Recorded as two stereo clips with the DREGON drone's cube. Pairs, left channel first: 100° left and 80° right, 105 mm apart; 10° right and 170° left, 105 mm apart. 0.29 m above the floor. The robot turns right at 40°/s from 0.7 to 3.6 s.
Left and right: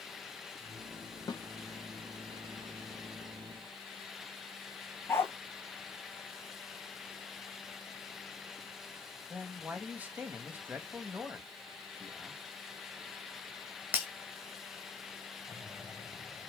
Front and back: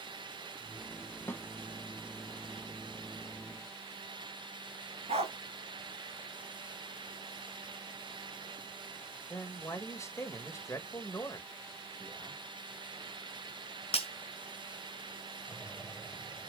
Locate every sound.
1.3 s a snare drum: 55° left, 0.8 m; by 1.4 s 60° left, 0.8 m
5.1 s a dog barking: 165° left, 1.0 m
9.3 s a man speaking: 30° right, 1.5 m
13.9 s breaking glass: 5° right, 2.5 m
15.5 s breathing: 60° right, 1.5 m